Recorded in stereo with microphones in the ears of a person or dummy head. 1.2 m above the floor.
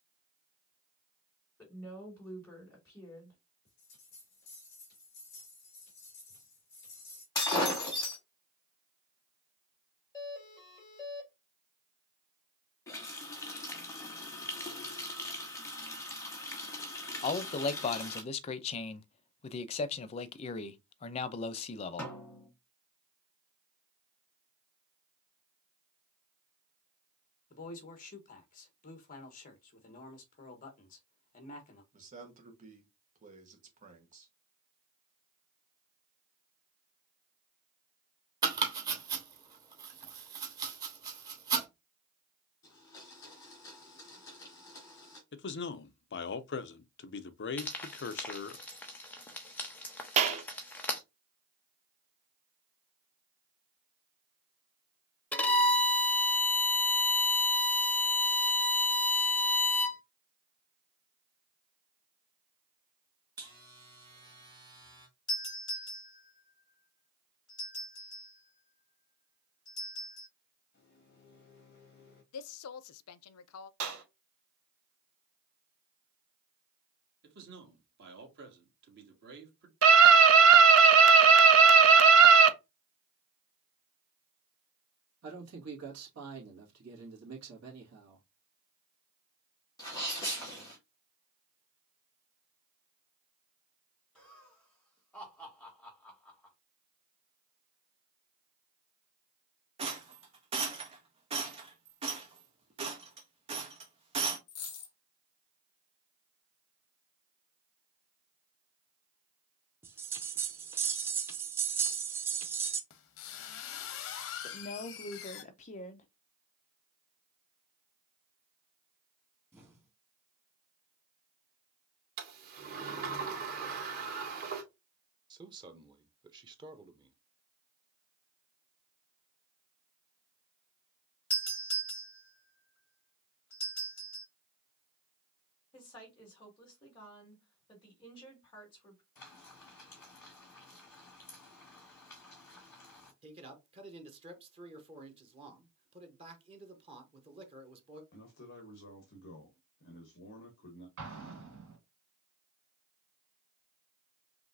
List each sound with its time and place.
1.6 s a woman speaking: 10° left (ahead or behind), 3 m
3.6 s a bell: 50° left (ahead or behind), 2.5 m
7.3 s breaking glass: 15° left (ahead or behind), 3 m
10.1 s a doorbell: 15° left (ahead or behind), 3 m
12.9 s a running tap: 10° left (ahead or behind), 0.8 m
17.2 s a man speaking: 40° left (ahead or behind), 0.5 m
22.0 s a snare drum: 5° left (ahead or behind), 1.3 m
27.5 s a man speaking: 35° left (ahead or behind), 1.2 m
31.9 s a man speaking: 40° right (ahead or behind), 1.3 m
38.4 s chopping: 20° right (ahead or behind), 0.9 m
42.6 s a blender: 15° left (ahead or behind), 1.5 m
45.3 s a man speaking: 50° left (ahead or behind), 0.6 m
47.6 s frying: 10° left (ahead or behind), 0.5 m
50.2 s a clap: 35° right (ahead or behind), 0.7 m
55.3 s a violin: 10° left (ahead or behind), 0.6 m
63.4 s a buzzer: 25° right (ahead or behind), 1.8 m
65.3 s a doorbell: 15° left (ahead or behind), 3 m
70.7 s a microwave: 45° left (ahead or behind), 1.8 m
72.3 s a woman speaking: 85° left, 0.5 m
73.8 s a clap: 80° right, 1.5 m
77.2 s a man speaking: 55° right (ahead or behind), 1.6 m
79.8 s a scream: 75° right (ahead or behind), 1.0 m
85.2 s a man speaking: 80° right, 1.9 m
89.8 s a sneeze: 15° left (ahead or behind), 2 m
94.2 s laughter: 5° left (ahead or behind), 2 m
99.8 s a rattle: 35° right (ahead or behind), 0.9 m
104.5 s a dropped coin: 50° left (ahead or behind), 1.9 m
109.8 s a bell: 10° right (ahead or behind), 0.6 m
112.9 s a squeak: 70° left (ahead or behind), 0.7 m
114.4 s a woman speaking: 30° left (ahead or behind), 0.7 m
119.5 s an explosion: 10° right (ahead or behind), 1.1 m
122.2 s a sliding door: 45° right (ahead or behind), 1.7 m
125.3 s a man speaking: 20° right (ahead or behind), 0.7 m
131.3 s a doorbell: 5° left (ahead or behind), 3 m
135.7 s a woman speaking: 20° left (ahead or behind), 3 m
139.2 s frying: 10° left (ahead or behind), 3 m
143.2 s a man speaking: 30° right (ahead or behind), 0.9 m
148.1 s a man speaking: 50° left (ahead or behind), 1.1 m
151.0 s an explosion: 60° right (ahead or behind), 1.9 m